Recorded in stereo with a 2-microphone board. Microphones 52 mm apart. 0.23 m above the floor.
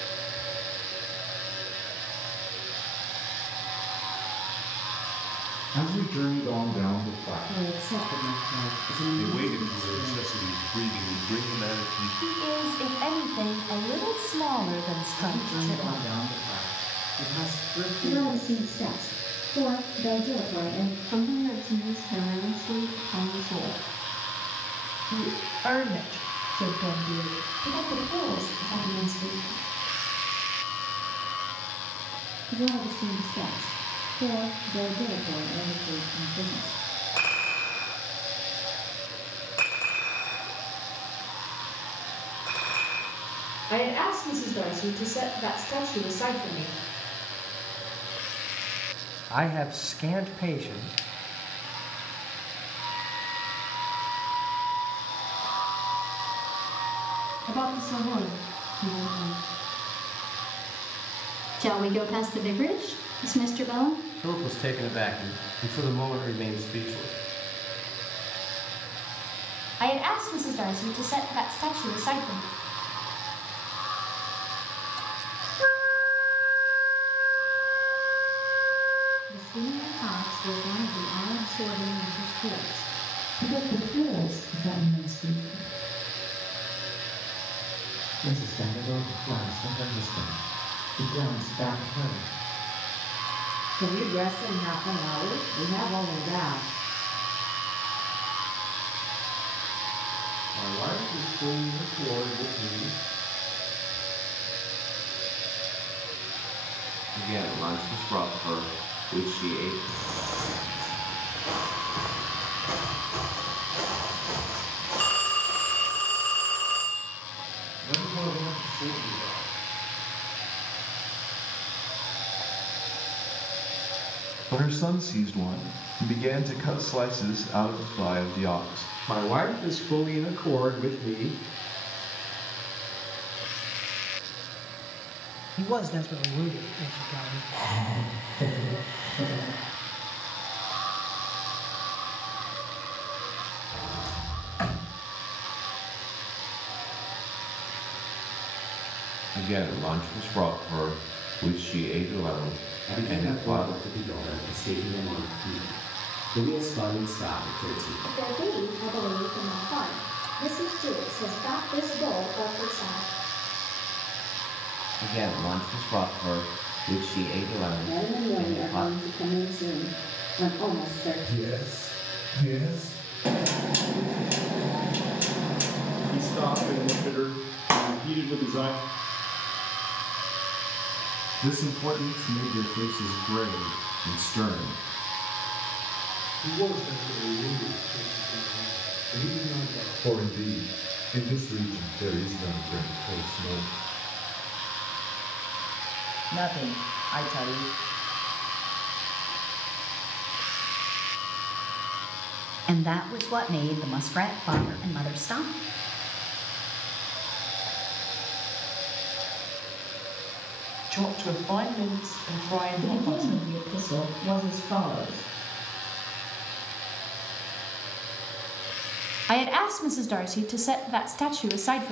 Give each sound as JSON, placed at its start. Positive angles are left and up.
{"t": 5.7, "sound": "a man speaking", "side_deg": 30, "distance_m": 3.0}
{"t": 7.5, "sound": "a woman speaking", "side_deg": -60, "distance_m": 3.5}
{"t": 9.2, "sound": "a man speaking", "side_deg": 0, "distance_m": 1.2}
{"t": 12.2, "sound": "a woman speaking", "side_deg": -30, "distance_m": 1.2}
{"t": 15.2, "sound": "a man speaking", "side_deg": -60, "distance_m": 3.0}
{"t": 18.0, "sound": "a woman speaking", "side_deg": 70, "distance_m": 5.0}
{"t": 21.1, "sound": "a woman speaking", "side_deg": -45, "distance_m": 1.9}
{"t": 25.1, "sound": "a woman speaking", "side_deg": -20, "distance_m": 1.4}
{"t": 27.6, "sound": "a woman speaking", "side_deg": 80, "distance_m": 6.0}
{"t": 32.5, "sound": "a woman speaking", "side_deg": -60, "distance_m": 4.5}
{"t": 37.2, "sound": "a clink", "side_deg": 80, "distance_m": 5.5}
{"t": 43.7, "sound": "a woman speaking", "side_deg": 75, "distance_m": 3.5}
{"t": 49.3, "sound": "a man speaking", "side_deg": -15, "distance_m": 1.0}
{"t": 52.8, "sound": "a flute", "side_deg": 85, "distance_m": 5.5}
{"t": 57.5, "sound": "a woman speaking", "side_deg": 30, "distance_m": 2.0}
{"t": 61.6, "sound": "a woman speaking", "side_deg": -15, "distance_m": 1.8}
{"t": 64.2, "sound": "a man speaking", "side_deg": 20, "distance_m": 1.8}
{"t": 69.8, "sound": "a woman speaking", "side_deg": -20, "distance_m": 1.8}
{"t": 75.6, "sound": "a flute", "side_deg": -75, "distance_m": 0.9}
{"t": 79.3, "sound": "a woman speaking", "side_deg": 60, "distance_m": 2.5}
{"t": 83.4, "sound": "a woman speaking", "side_deg": 45, "distance_m": 4.0}
{"t": 88.2, "sound": "a woman speaking", "side_deg": 70, "distance_m": 4.5}
{"t": 93.8, "sound": "a woman speaking", "side_deg": -50, "distance_m": 2.5}
{"t": 100.5, "sound": "a man speaking", "side_deg": 60, "distance_m": 5.5}
{"t": 107.2, "sound": "a man speaking", "side_deg": -45, "distance_m": 2.0}
{"t": 109.9, "sound": "footsteps", "side_deg": -70, "distance_m": 0.6}
{"t": 115.0, "sound": "a phone ringing", "side_deg": 35, "distance_m": 1.9}
{"t": 117.8, "sound": "a man speaking", "side_deg": -60, "distance_m": 3.5}
{"t": 124.5, "sound": "a man speaking", "side_deg": 25, "distance_m": 1.3}
{"t": 129.1, "sound": "a man speaking", "side_deg": 5, "distance_m": 1.9}
{"t": 135.6, "sound": "a man speaking", "side_deg": 15, "distance_m": 1.0}
{"t": 137.5, "sound": "laughter", "side_deg": 70, "distance_m": 4.5}
{"t": 143.7, "sound": "a sliding door", "side_deg": 70, "distance_m": 6.0}
{"t": 149.3, "sound": "a man speaking", "side_deg": -20, "distance_m": 1.2}
{"t": 152.9, "sound": "a man speaking", "side_deg": -65, "distance_m": 4.5}
{"t": 158.0, "sound": "a woman speaking", "side_deg": 75, "distance_m": 5.5}
{"t": 165.0, "sound": "a man speaking", "side_deg": 15, "distance_m": 1.2}
{"t": 167.8, "sound": "a woman speaking", "side_deg": 70, "distance_m": 6.0}
{"t": 171.2, "sound": "a man speaking", "side_deg": -75, "distance_m": 4.5}
{"t": 173.2, "sound": "knocking", "side_deg": -35, "distance_m": 1.0}
{"t": 176.1, "sound": "a man speaking", "side_deg": -35, "distance_m": 2.5}
{"t": 177.7, "sound": "a clap", "side_deg": -50, "distance_m": 1.8}
{"t": 181.4, "sound": "a man speaking", "side_deg": -40, "distance_m": 1.8}
{"t": 186.4, "sound": "a man speaking", "side_deg": 60, "distance_m": 4.5}
{"t": 190.0, "sound": "a man speaking", "side_deg": 40, "distance_m": 3.5}
{"t": 196.3, "sound": "a woman speaking", "side_deg": 20, "distance_m": 1.0}
{"t": 202.7, "sound": "a woman speaking", "side_deg": -25, "distance_m": 1.1}
{"t": 204.5, "sound": "a door slam", "side_deg": 55, "distance_m": 4.5}
{"t": 210.9, "sound": "a woman speaking", "side_deg": -15, "distance_m": 1.7}
{"t": 212.8, "sound": "a woman speaking", "side_deg": -50, "distance_m": 4.0}
{"t": 219.3, "sound": "a woman speaking", "side_deg": 0, "distance_m": 1.0}